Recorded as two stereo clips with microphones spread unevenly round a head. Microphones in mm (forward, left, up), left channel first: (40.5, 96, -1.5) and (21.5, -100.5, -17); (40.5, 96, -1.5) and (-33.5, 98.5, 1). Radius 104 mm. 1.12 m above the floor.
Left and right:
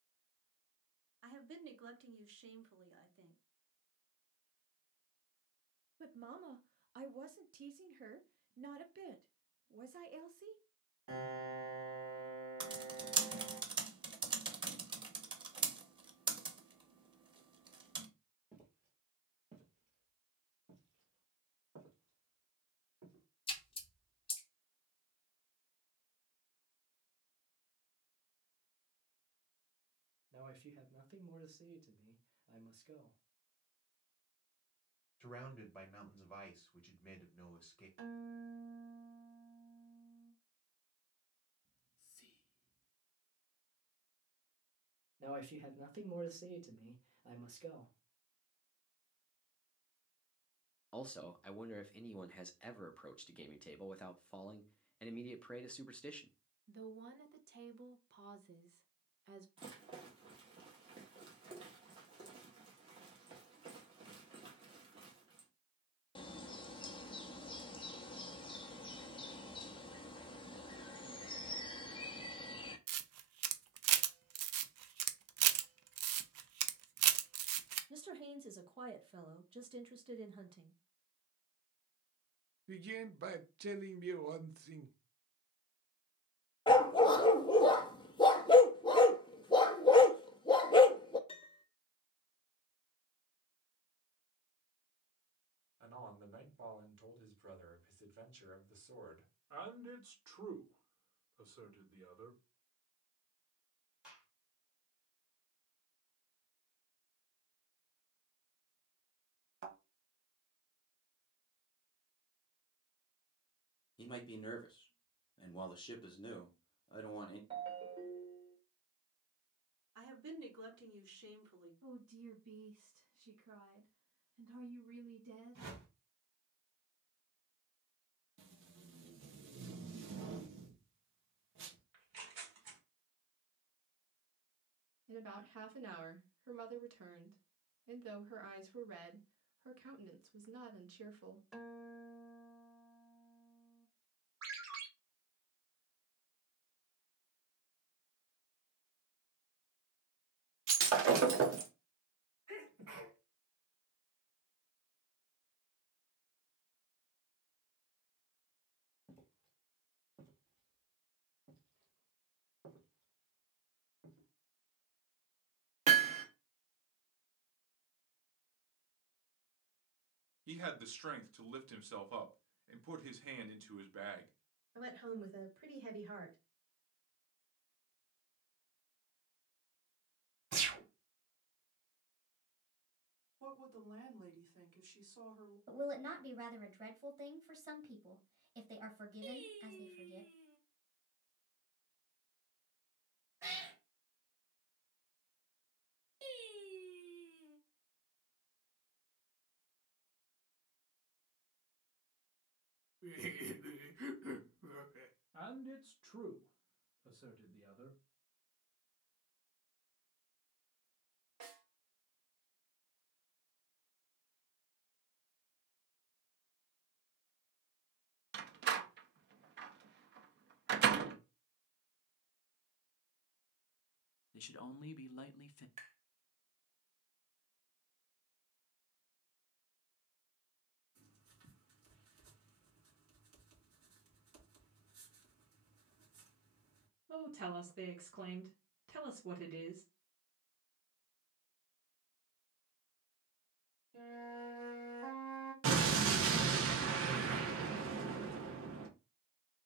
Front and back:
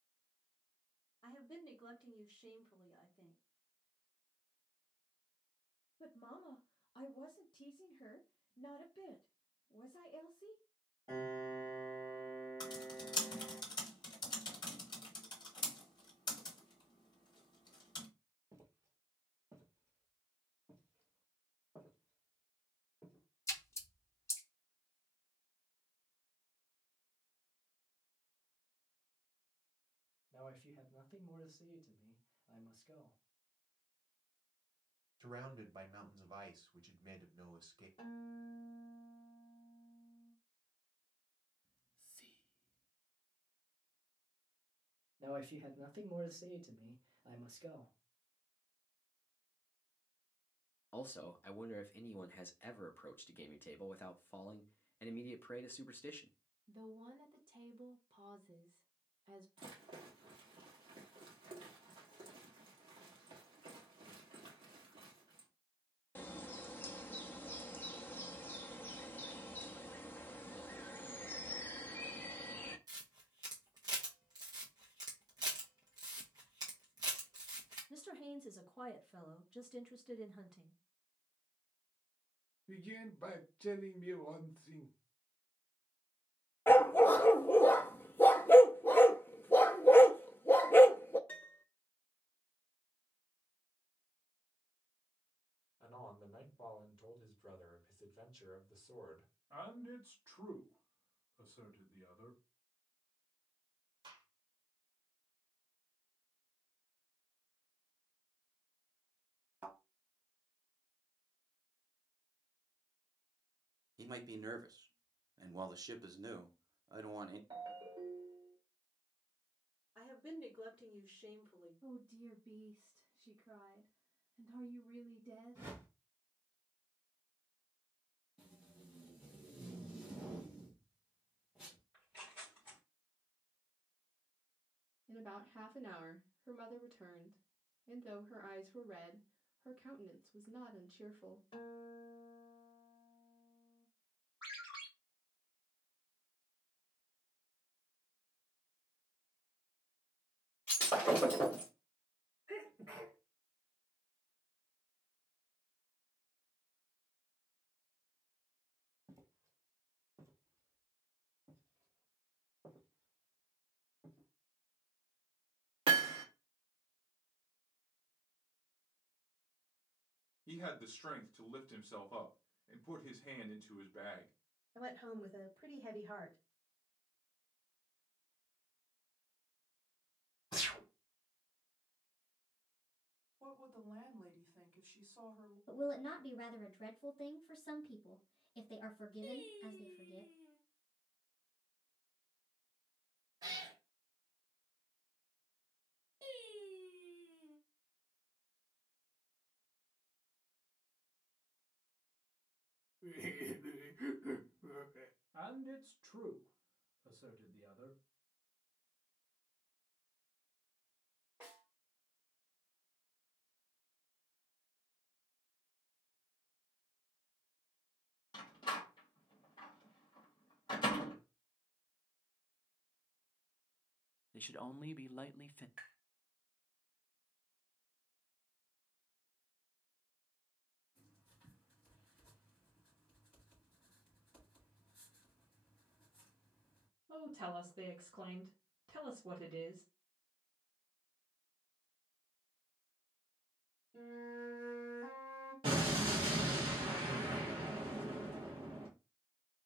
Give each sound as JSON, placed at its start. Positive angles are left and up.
{"t": 1.2, "sound": "a woman speaking", "azimuth_deg": -70, "distance_m": 1.1}
{"t": 6.0, "sound": "a woman speaking", "azimuth_deg": -50, "distance_m": 0.5}
{"t": 11.1, "sound": "a piano", "azimuth_deg": -125, "distance_m": 1.8}
{"t": 12.6, "sound": "typing on a keyboard", "azimuth_deg": -30, "distance_m": 1.0}
{"t": 18.5, "sound": "footsteps", "azimuth_deg": 175, "distance_m": 1.4}
{"t": 23.5, "sound": "a splash", "azimuth_deg": 25, "distance_m": 0.7}
{"t": 30.3, "sound": "a man speaking", "azimuth_deg": -65, "distance_m": 1.9}
{"t": 35.2, "sound": "a man speaking", "azimuth_deg": 170, "distance_m": 1.5}
{"t": 38.0, "sound": "a guitar", "azimuth_deg": -65, "distance_m": 1.1}
{"t": 41.6, "sound": "whispering", "azimuth_deg": 65, "distance_m": 1.0}
{"t": 45.2, "sound": "a man speaking", "azimuth_deg": -155, "distance_m": 1.3}
{"t": 50.9, "sound": "a man speaking", "azimuth_deg": -5, "distance_m": 0.6}
{"t": 56.7, "sound": "a woman speaking", "azimuth_deg": -140, "distance_m": 0.7}
{"t": 59.6, "sound": "a rattle", "azimuth_deg": -165, "distance_m": 1.1}
{"t": 66.2, "sound": "a bird", "azimuth_deg": 45, "distance_m": 0.6}
{"t": 72.9, "sound": "a camera shutter", "azimuth_deg": -115, "distance_m": 0.5}
{"t": 77.9, "sound": "a woman speaking", "azimuth_deg": -100, "distance_m": 0.6}
{"t": 82.7, "sound": "a man speaking", "azimuth_deg": -80, "distance_m": 0.7}
{"t": 86.7, "sound": "a dog barking", "azimuth_deg": 45, "distance_m": 0.5}
{"t": 91.3, "sound": "a piano", "azimuth_deg": 50, "distance_m": 0.7}
{"t": 95.8, "sound": "a man speaking", "azimuth_deg": -65, "distance_m": 2.5}
{"t": 99.5, "sound": "a man speaking", "azimuth_deg": -105, "distance_m": 2.5}
{"t": 104.0, "sound": "a gunshot", "azimuth_deg": 180, "distance_m": 1.5}
{"t": 109.6, "sound": "a thud", "azimuth_deg": -110, "distance_m": 1.3}
{"t": 114.0, "sound": "a man speaking", "azimuth_deg": 155, "distance_m": 0.8}
{"t": 117.5, "sound": "a ringtone", "azimuth_deg": -160, "distance_m": 1.2}
{"t": 120.0, "sound": "a woman speaking", "azimuth_deg": -100, "distance_m": 2.5}
{"t": 121.8, "sound": "a woman speaking", "azimuth_deg": -100, "distance_m": 1.2}
{"t": 125.5, "sound": "a whoosh", "azimuth_deg": -110, "distance_m": 2.5}
{"t": 128.4, "sound": "tape being pulled", "azimuth_deg": -95, "distance_m": 1.0}
{"t": 131.9, "sound": "tearing paper", "azimuth_deg": -85, "distance_m": 2.5}
{"t": 135.1, "sound": "a woman speaking", "azimuth_deg": -95, "distance_m": 1.4}
{"t": 141.5, "sound": "a guitar", "azimuth_deg": -5, "distance_m": 0.8}
{"t": 144.4, "sound": "a ringtone", "azimuth_deg": -95, "distance_m": 2.5}
{"t": 150.7, "sound": "breaking glass", "azimuth_deg": -80, "distance_m": 1.5}
{"t": 152.5, "sound": "a sneeze", "azimuth_deg": -115, "distance_m": 2.5}
{"t": 159.1, "sound": "footsteps", "azimuth_deg": 155, "distance_m": 1.5}
{"t": 165.9, "sound": "hammering", "azimuth_deg": -160, "distance_m": 1.0}
{"t": 170.5, "sound": "a man speaking", "azimuth_deg": -75, "distance_m": 1.1}
{"t": 174.8, "sound": "a woman speaking", "azimuth_deg": -115, "distance_m": 1.9}
{"t": 180.5, "sound": "a gunshot", "azimuth_deg": -70, "distance_m": 2.5}
{"t": 183.4, "sound": "a woman speaking", "azimuth_deg": -100, "distance_m": 3.0}
{"t": 185.7, "sound": "a woman speaking", "azimuth_deg": -45, "distance_m": 1.3}
{"t": 189.2, "sound": "singing", "azimuth_deg": -120, "distance_m": 1.4}
{"t": 193.4, "sound": "a cat meowing", "azimuth_deg": -175, "distance_m": 1.6}
{"t": 196.2, "sound": "singing", "azimuth_deg": -120, "distance_m": 1.7}
{"t": 203.0, "sound": "laughter", "azimuth_deg": -115, "distance_m": 1.2}
{"t": 205.3, "sound": "a man speaking", "azimuth_deg": -155, "distance_m": 1.0}
{"t": 211.4, "sound": "a snare drum", "azimuth_deg": -100, "distance_m": 2.5}
{"t": 218.3, "sound": "a door slam", "azimuth_deg": -55, "distance_m": 0.6}
{"t": 224.3, "sound": "a man speaking", "azimuth_deg": 70, "distance_m": 0.6}
{"t": 225.8, "sound": "tapping", "azimuth_deg": -110, "distance_m": 0.8}
{"t": 230.9, "sound": "writing", "azimuth_deg": -90, "distance_m": 2.0}
{"t": 237.1, "sound": "a woman speaking", "azimuth_deg": -145, "distance_m": 1.2}
{"t": 243.9, "sound": "a flute", "azimuth_deg": -110, "distance_m": 2.5}
{"t": 245.6, "sound": "an explosion", "azimuth_deg": -130, "distance_m": 0.8}